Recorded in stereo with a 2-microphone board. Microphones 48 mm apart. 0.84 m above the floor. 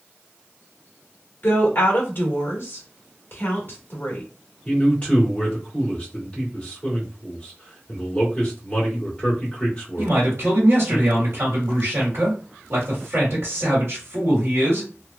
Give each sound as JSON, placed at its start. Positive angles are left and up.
{"t": 1.4, "sound": "a woman speaking", "side_deg": 45, "distance_m": 1.6}
{"t": 4.7, "sound": "a man speaking", "side_deg": 25, "distance_m": 1.8}
{"t": 10.0, "sound": "a man speaking", "side_deg": -60, "distance_m": 1.5}